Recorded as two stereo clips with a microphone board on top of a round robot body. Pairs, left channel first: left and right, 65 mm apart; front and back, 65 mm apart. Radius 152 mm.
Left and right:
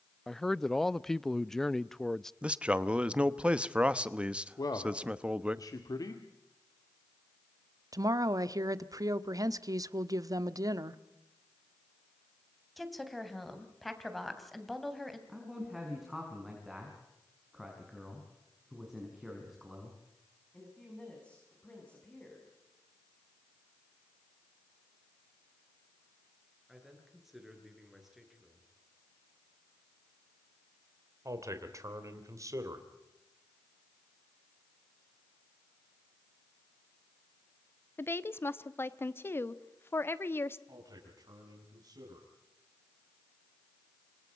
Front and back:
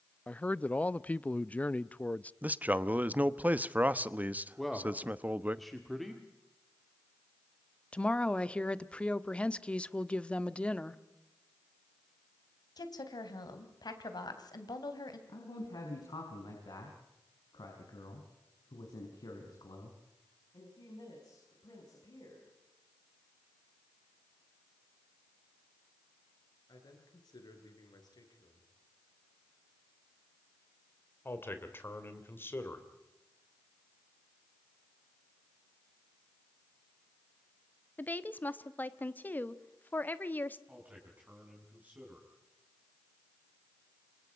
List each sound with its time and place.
0.3 s a man speaking: 15° left, 0.6 m
2.4 s a man speaking: 145° right, 1.1 m
4.6 s a man speaking: 85° left, 2 m
7.9 s a woman speaking: 70° right, 1.3 m
12.8 s a woman speaking: straight ahead, 3.5 m
15.3 s a man speaking: 5° right, 5.5 m
20.5 s a woman speaking: 15° left, 7 m
26.7 s a man speaking: 5° right, 8.5 m
31.2 s a man speaking: 55° right, 3 m
38.0 s a woman speaking: 50° left, 1.4 m
40.7 s a man speaking: 115° right, 6.5 m